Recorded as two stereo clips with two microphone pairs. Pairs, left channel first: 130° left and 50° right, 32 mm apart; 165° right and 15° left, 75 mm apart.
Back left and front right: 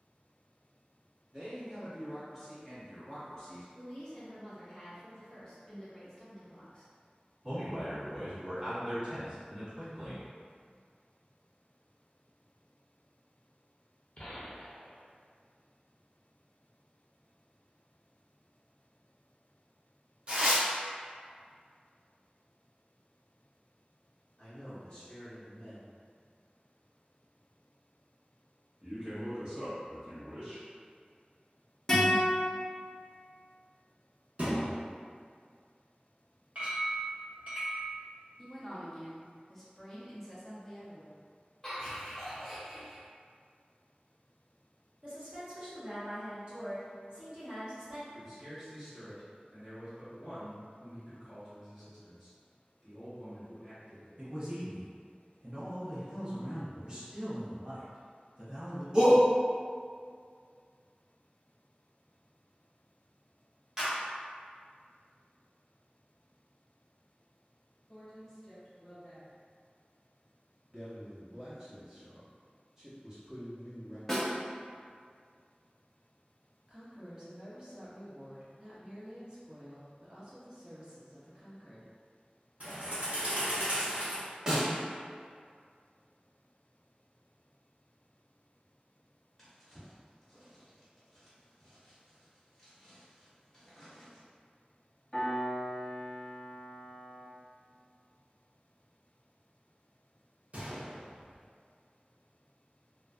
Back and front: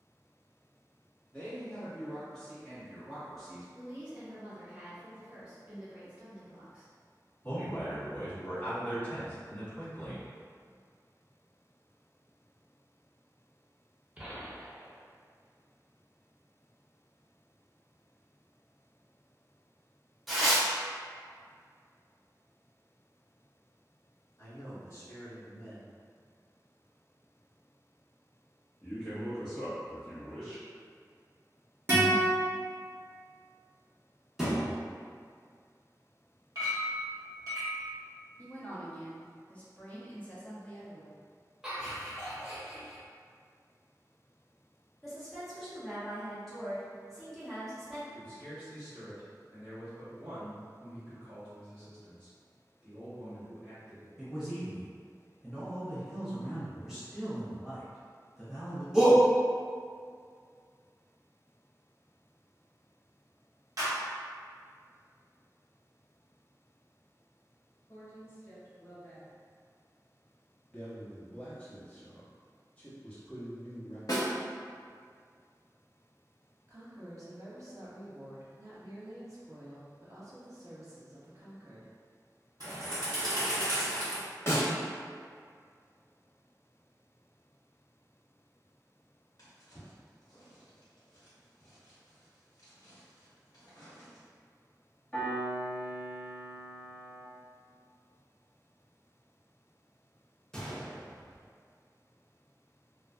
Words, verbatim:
They have a bureaucracy, and bureaucracies. Louise and her mother had, from the first, been the great stumbling blocks. Pony Rider boys were out of their tents in the twinkling. I know the spirit of the men. You can look us up if you wish. He went on again, his brain incessantly at work. The suspense which the rabbi had endured seemed to have suspended. Could scarcely stir it, and there was but one whom he could call to his assistance, the old woman who acted. It was evening, and all the hills around were still in the light. The valley was... Oh! Horton stepped well back. Down in the blacksmith shop, Chip was putting new rabbits. Conquerors have ever sought reward, not merely in spoil, but also the services of the conquered.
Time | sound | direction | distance
1.3 | a man speaking | 105° right | 1.3 m
3.7 | a woman speaking | 80° left | 1.2 m
7.4 | a man speaking | 110° right | 1.7 m
14.2 | a gunshot | 85° left | 0.6 m
20.3 | tearing paper | 80° right | 0.7 m
24.4 | a man speaking | 165° left | 1.0 m
28.8 | a man speaking | 85° right | 0.8 m
31.9 | a guitar | 65° left | 0.8 m
34.4 | a thud | 75° right | 0.9 m
36.5 | a clink | 15° right | 1.0 m
38.4 | a woman speaking | 150° right | 0.6 m
41.6 | laughter | 90° left | 0.8 m
45.0 | a woman speaking | 80° right | 1.1 m
48.1 | a man speaking | 15° left | 1.0 m
54.2 | a man speaking | 75° right | 0.6 m
58.9 | a shout | 70° right | 0.7 m
63.8 | a clap | 15° left | 0.9 m
67.9 | a woman speaking | 145° right | 1.2 m
70.7 | a man speaking | 110° right | 1.0 m
74.1 | a snare drum | 140° right | 0.7 m
76.7 | a woman speaking | 5° right | 0.8 m
82.6 | a bird | 15° right | 1.4 m
84.5 | a snare drum | 115° right | 1.0 m
89.4 | a drawer | 145° right | 0.9 m
95.1 | a piano | 155° left | 1.3 m
100.5 | a gunshot | 90° right | 0.5 m